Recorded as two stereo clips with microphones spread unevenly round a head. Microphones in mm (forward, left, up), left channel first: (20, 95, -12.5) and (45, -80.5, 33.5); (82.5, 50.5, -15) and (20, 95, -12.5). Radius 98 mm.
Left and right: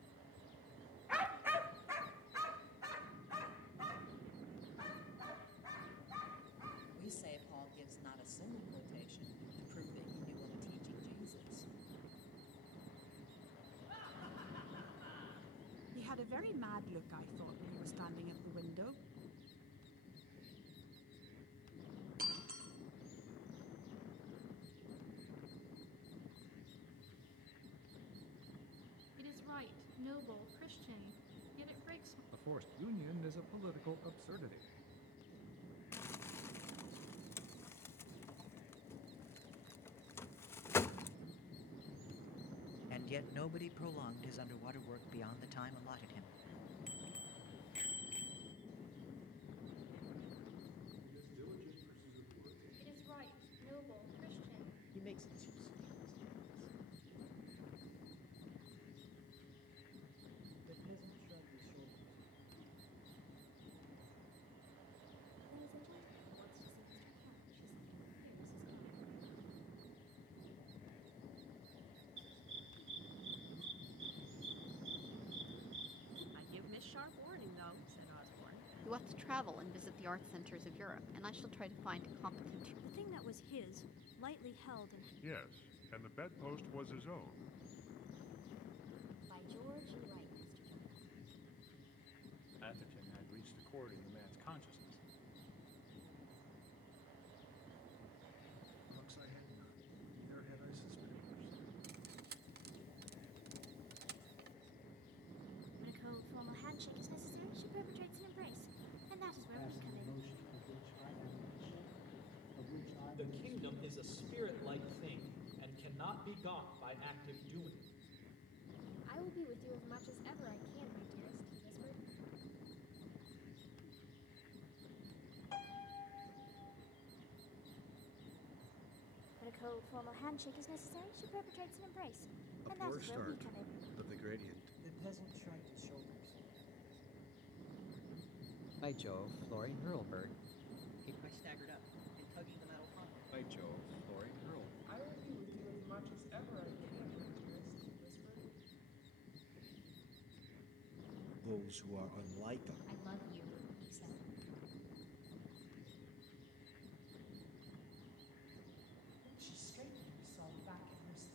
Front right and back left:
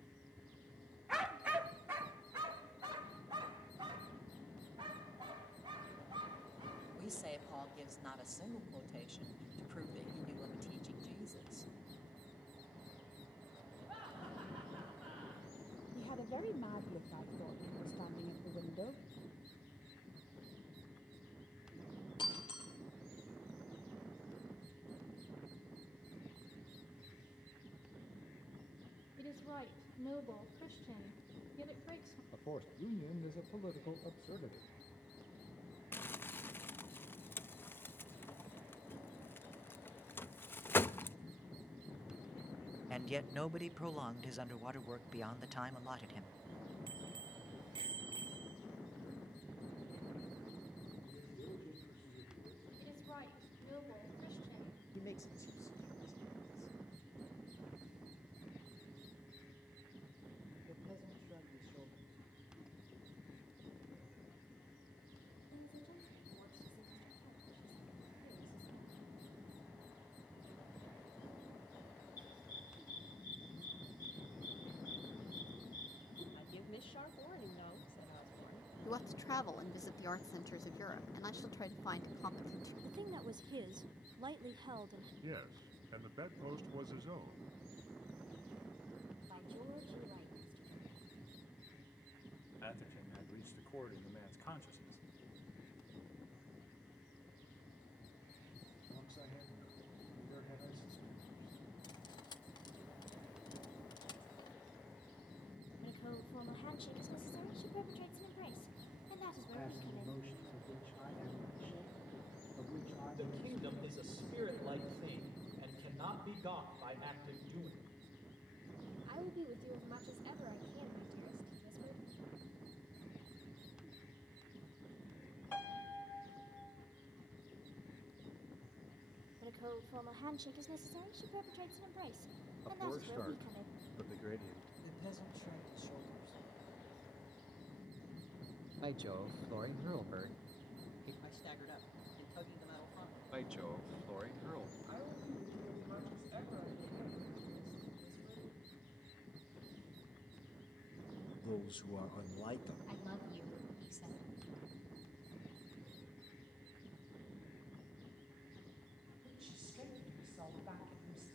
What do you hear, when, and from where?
1.1 s a dog barking: 135° right, 0.7 m; by 6.8 s 155° right, 5.5 m
7.0 s a woman speaking: 55° left, 3 m
13.9 s laughter: 125° right, 9.5 m
15.9 s a woman speaking: 95° right, 0.7 m
22.2 s breaking glass: 50° right, 4.5 m
29.2 s a woman speaking: 110° right, 1.5 m
32.3 s a man speaking: 90° right, 0.6 m
35.9 s crumpling: 10° left, 0.6 m
42.9 s a man speaking: 60° left, 1.0 m
46.9 s a bicycle bell: 170° right, 2.5 m
51.0 s a man speaking: 90° right, 4.5 m
52.8 s a woman speaking: 5° right, 7 m
54.9 s a man speaking: 15° left, 1.1 m
60.6 s a man speaking: 135° right, 1.4 m
65.5 s a woman speaking: 85° right, 3.5 m
72.2 s a dog barking: 90° right, 4.5 m
76.3 s a woman speaking: 70° right, 0.9 m
78.8 s a woman speaking: 5° left, 0.7 m
82.8 s a woman speaking: 115° left, 0.5 m
85.2 s a man speaking: 165° left, 0.6 m
89.3 s a woman speaking: 155° right, 3 m
92.6 s a man speaking: 20° left, 1.5 m
98.9 s a man speaking: 105° right, 2.0 m
101.8 s cutlery clinking: 75° right, 1.0 m
105.8 s a woman speaking: 55° right, 1.2 m
109.4 s a man speaking: 30° left, 4 m
113.1 s a man speaking: 145° right, 3.5 m
119.0 s a woman speaking: 160° left, 0.8 m
125.5 s a piano: 25° left, 5.5 m
129.4 s a woman speaking: 155° left, 0.8 m
132.7 s a man speaking: 120° right, 0.8 m
134.8 s a man speaking: 5° right, 1.3 m
138.8 s a man speaking: 150° left, 0.6 m
141.2 s a man speaking: 35° right, 1.9 m
143.3 s a man speaking: 65° left, 1.6 m
144.8 s a woman speaking: 145° right, 6.5 m
151.4 s a man speaking: 30° right, 1.0 m
152.9 s a woman speaking: 15° left, 7 m
159.2 s a woman speaking: 130° right, 8.5 m